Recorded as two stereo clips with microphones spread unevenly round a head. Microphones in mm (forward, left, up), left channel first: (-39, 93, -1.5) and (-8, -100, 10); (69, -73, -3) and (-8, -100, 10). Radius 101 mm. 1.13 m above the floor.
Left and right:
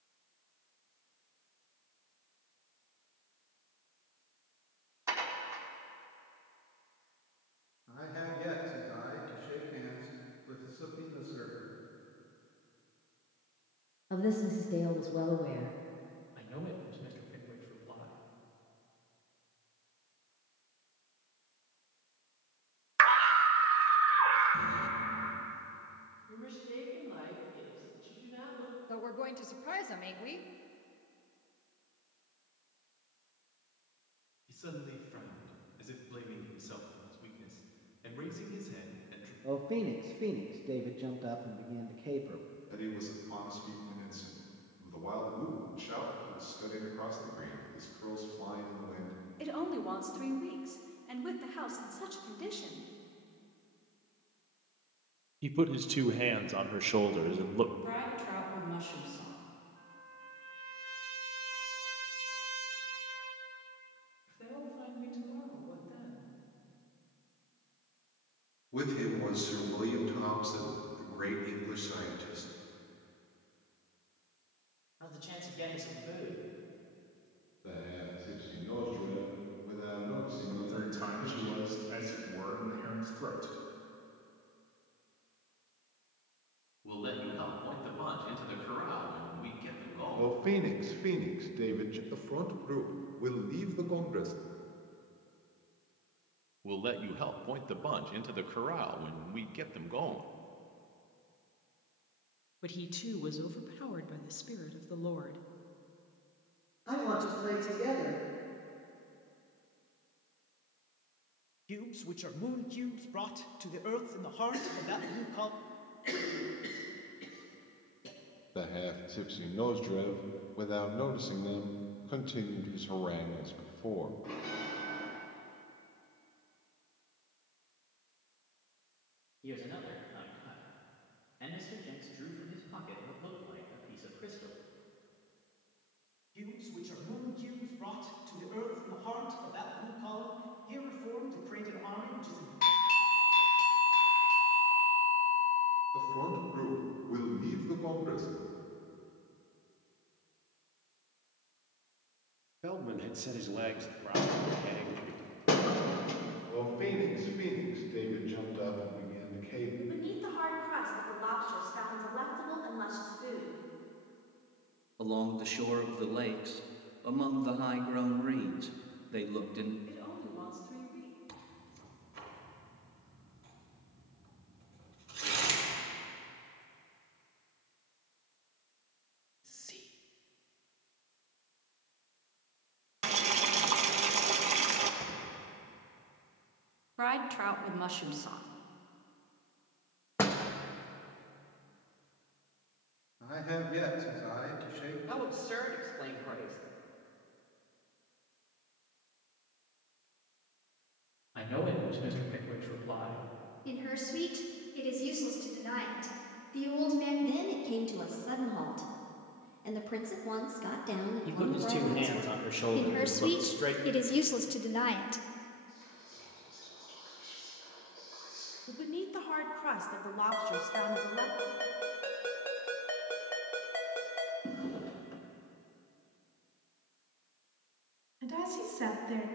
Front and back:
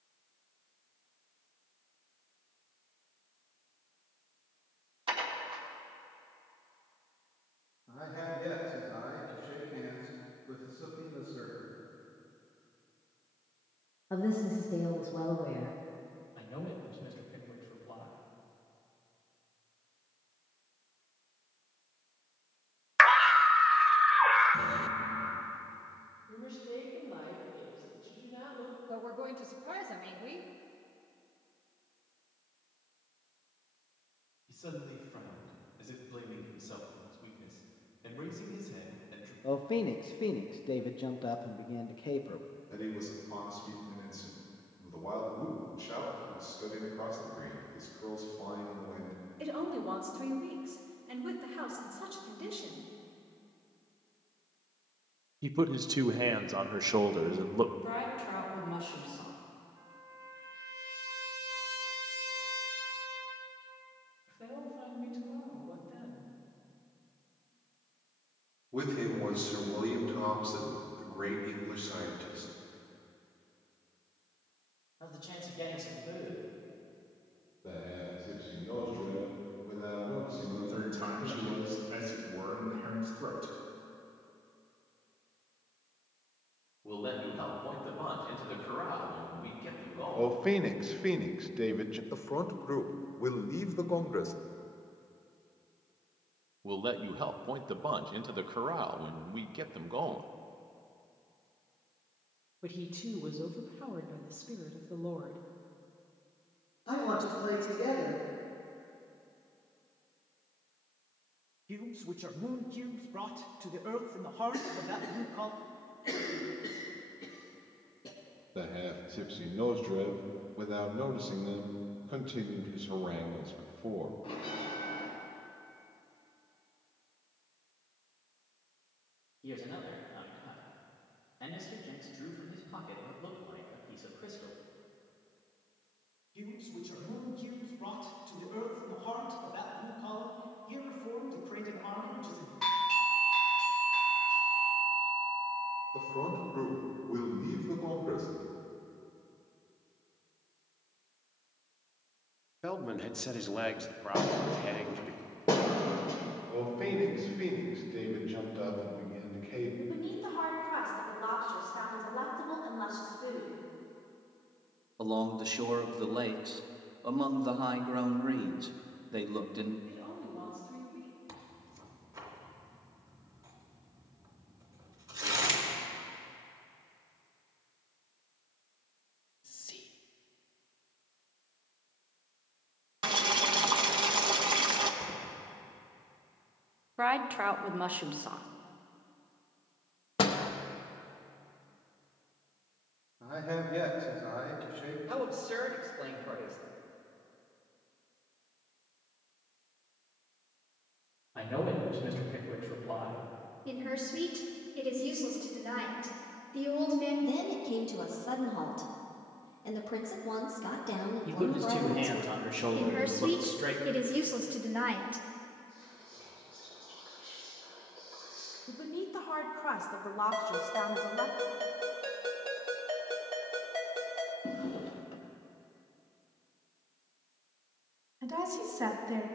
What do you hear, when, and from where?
5.1 s dishes clattering: 155° right, 1.6 m
7.9 s a man speaking: 80° left, 2 m
14.1 s a woman speaking: 75° left, 0.8 m
16.4 s a man speaking: 65° left, 2.5 m
23.0 s a scream: 70° right, 0.9 m
26.3 s a woman speaking: 75° left, 4.5 m
28.9 s a woman speaking: 150° left, 0.6 m
34.5 s a man speaking: 65° left, 2 m
39.4 s a man speaking: 10° right, 0.5 m
42.7 s a man speaking: 90° left, 3.5 m
49.4 s a woman speaking: 170° right, 2.5 m
55.4 s a man speaking: 130° right, 0.6 m
57.8 s a woman speaking: 40° left, 2.5 m
59.8 s a trumpet: 125° right, 2 m
64.3 s a woman speaking: 140° left, 4.5 m
68.7 s a man speaking: 130° left, 3 m
75.0 s a man speaking: 70° left, 3 m
77.6 s a man speaking: 90° left, 3 m
80.5 s a man speaking: 150° right, 2.5 m
86.8 s a man speaking: 100° left, 2.5 m
90.2 s a man speaking: 80° right, 1.0 m
92.1 s a man speaking: 30° right, 0.9 m
96.6 s a man speaking: 130° right, 0.6 m
102.6 s a woman speaking: 120° left, 0.8 m
106.9 s a man speaking: 20° left, 3 m
111.7 s a man speaking: 130° left, 0.6 m
114.5 s a cough: 65° left, 1.5 m
118.5 s a man speaking: 165° left, 0.9 m
124.2 s a bell: 25° left, 3.5 m
129.4 s a man speaking: 50° left, 1.7 m
136.3 s a man speaking: 30° left, 3 m
142.6 s a doorbell: 95° left, 0.9 m
145.9 s a man speaking: 90° left, 3 m
152.6 s a man speaking: 50° right, 0.8 m
154.1 s a thud: 80° left, 1.3 m
156.5 s a man speaking: 150° left, 3.5 m
159.8 s a woman speaking: 65° left, 3 m
165.0 s a man speaking: 120° right, 1.0 m
169.9 s a woman speaking: 135° left, 3 m
171.3 s tearing paper: 120° right, 2.5 m
175.5 s a finger snap: 150° right, 1.8 m
179.4 s whispering: 10° left, 0.7 m
183.0 s boiling: 140° right, 0.6 m
185.0 s breathing: 175° left, 2.5 m
187.0 s a woman speaking: 85° right, 0.8 m
190.2 s a door slam: 20° left, 0.7 m
193.2 s a man speaking: 140° left, 2 m
195.1 s a woman speaking: straight behind, 2.5 m
201.3 s a man speaking: 105° left, 3 m
203.7 s a woman speaking: 145° left, 3 m
207.2 s a woman speaking: 45° left, 1.3 m
211.2 s a man speaking: 160° left, 1.4 m
212.8 s a woman speaking: 120° left, 0.6 m
215.7 s whispering: 140° left, 3 m
218.7 s a woman speaking: 55° left, 0.9 m
220.3 s a ringtone: straight behind, 1.5 m
224.4 s a drawer: 25° left, 0.9 m
228.2 s a woman speaking: 110° right, 1.8 m